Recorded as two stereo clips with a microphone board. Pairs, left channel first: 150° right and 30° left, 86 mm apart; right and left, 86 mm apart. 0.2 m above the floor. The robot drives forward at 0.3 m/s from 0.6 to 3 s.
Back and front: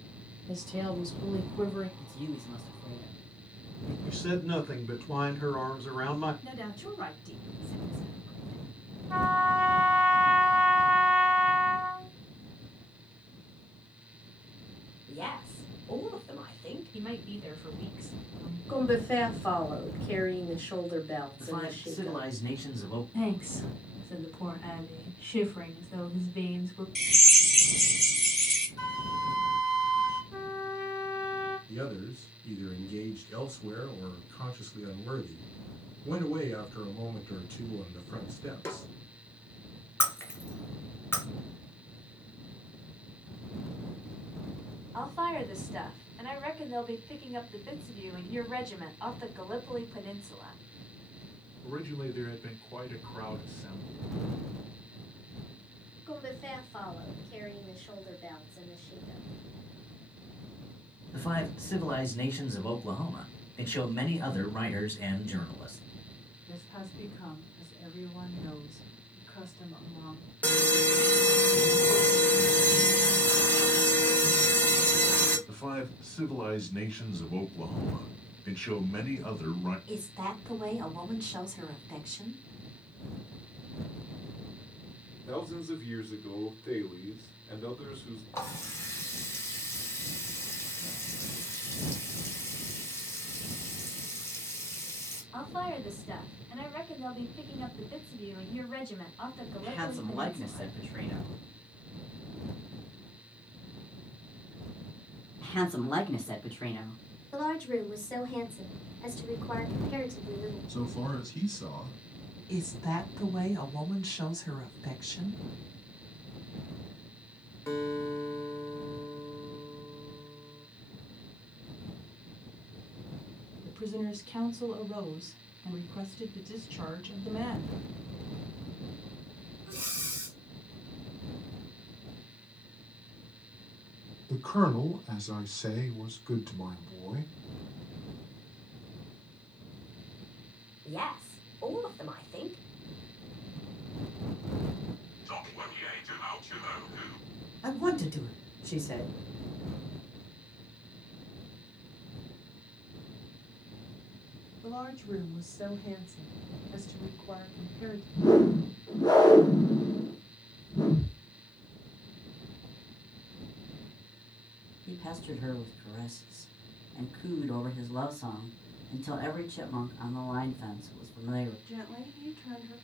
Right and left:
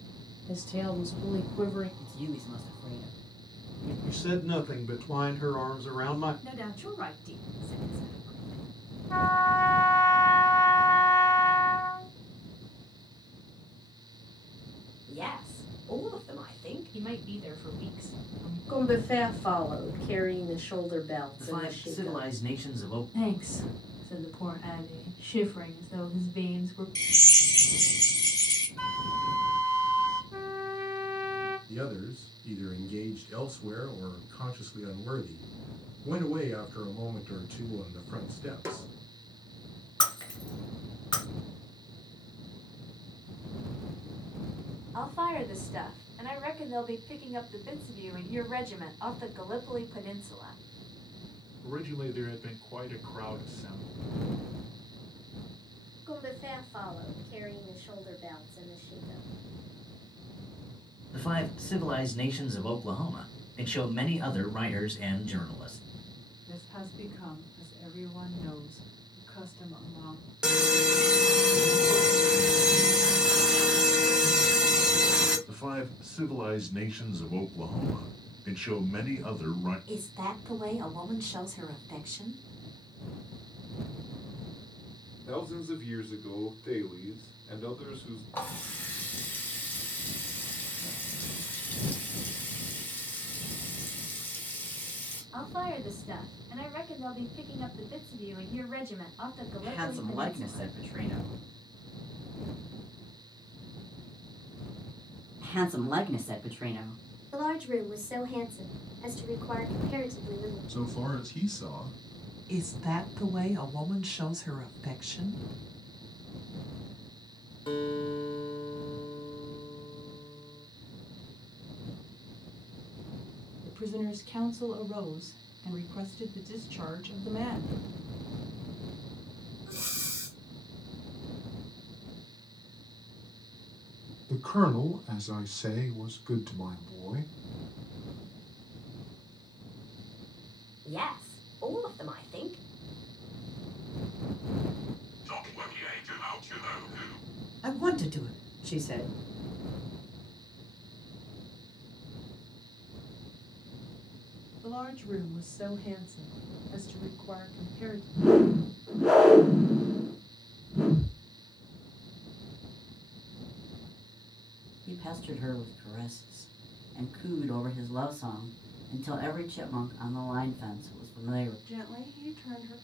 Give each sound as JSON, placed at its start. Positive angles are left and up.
{"t": 0.5, "sound": "a woman speaking", "azimuth_deg": -65, "distance_m": 1.1}
{"t": 2.0, "sound": "a man speaking", "azimuth_deg": 160, "distance_m": 1.2}
{"t": 4.0, "sound": "a man speaking", "azimuth_deg": -75, "distance_m": 1.1}
{"t": 6.4, "sound": "a woman speaking", "azimuth_deg": -145, "distance_m": 1.9}
{"t": 9.1, "sound": "a trumpet", "azimuth_deg": -40, "distance_m": 0.5}
{"t": 15.1, "sound": "a woman speaking", "azimuth_deg": 155, "distance_m": 1.4}
{"t": 16.9, "sound": "a woman speaking", "azimuth_deg": 95, "distance_m": 1.1}
{"t": 18.7, "sound": "a woman speaking", "azimuth_deg": -110, "distance_m": 1.2}
{"t": 21.4, "sound": "a man speaking", "azimuth_deg": -125, "distance_m": 1.6}
{"t": 23.1, "sound": "a woman speaking", "azimuth_deg": -100, "distance_m": 1.2}
{"t": 26.9, "sound": "a drill", "azimuth_deg": -60, "distance_m": 0.7}
{"t": 28.8, "sound": "a flute", "azimuth_deg": -160, "distance_m": 2.0}
{"t": 30.3, "sound": "a trumpet", "azimuth_deg": 150, "distance_m": 1.1}
{"t": 31.7, "sound": "a man speaking", "azimuth_deg": 145, "distance_m": 2.0}
{"t": 38.6, "sound": "a snare drum", "azimuth_deg": 150, "distance_m": 0.8}
{"t": 40.0, "sound": "breaking glass", "azimuth_deg": -90, "distance_m": 1.0}
{"t": 44.9, "sound": "a woman speaking", "azimuth_deg": 95, "distance_m": 1.3}
{"t": 51.6, "sound": "a man speaking", "azimuth_deg": 170, "distance_m": 1.4}
{"t": 56.1, "sound": "a woman speaking", "azimuth_deg": 135, "distance_m": 1.2}
{"t": 61.1, "sound": "a man speaking", "azimuth_deg": -145, "distance_m": 1.1}
{"t": 66.5, "sound": "a woman speaking", "azimuth_deg": -135, "distance_m": 1.4}
{"t": 70.4, "sound": "an alarm", "azimuth_deg": 160, "distance_m": 0.8}
{"t": 75.5, "sound": "a man speaking", "azimuth_deg": 150, "distance_m": 1.0}
{"t": 79.9, "sound": "a woman speaking", "azimuth_deg": 100, "distance_m": 1.2}
{"t": 85.3, "sound": "a man speaking", "azimuth_deg": -135, "distance_m": 1.4}
{"t": 88.3, "sound": "a running tap", "azimuth_deg": -130, "distance_m": 0.8}
{"t": 95.3, "sound": "a woman speaking", "azimuth_deg": 150, "distance_m": 1.8}
{"t": 99.6, "sound": "a woman speaking", "azimuth_deg": 125, "distance_m": 1.0}
{"t": 105.4, "sound": "a woman speaking", "azimuth_deg": 140, "distance_m": 2.0}
{"t": 107.3, "sound": "a woman speaking", "azimuth_deg": 150, "distance_m": 1.8}
{"t": 110.7, "sound": "a man speaking", "azimuth_deg": -170, "distance_m": 2.0}
{"t": 112.5, "sound": "a woman speaking", "azimuth_deg": 175, "distance_m": 1.7}
{"t": 117.7, "sound": "a guitar", "azimuth_deg": -95, "distance_m": 0.7}
{"t": 123.7, "sound": "a woman speaking", "azimuth_deg": 85, "distance_m": 1.4}
{"t": 129.7, "sound": "breathing", "azimuth_deg": 70, "distance_m": 0.7}
{"t": 134.3, "sound": "a man speaking", "azimuth_deg": 165, "distance_m": 1.6}
{"t": 140.8, "sound": "a woman speaking", "azimuth_deg": 165, "distance_m": 1.7}
{"t": 145.2, "sound": "whispering", "azimuth_deg": 180, "distance_m": 1.8}
{"t": 147.6, "sound": "a man speaking", "azimuth_deg": -160, "distance_m": 1.2}
{"t": 154.6, "sound": "a woman speaking", "azimuth_deg": -155, "distance_m": 1.2}
{"t": 158.1, "sound": "a whoosh", "azimuth_deg": 175, "distance_m": 0.7}
{"t": 164.9, "sound": "a man speaking", "azimuth_deg": 155, "distance_m": 2.0}
{"t": 171.7, "sound": "a woman speaking", "azimuth_deg": -115, "distance_m": 1.4}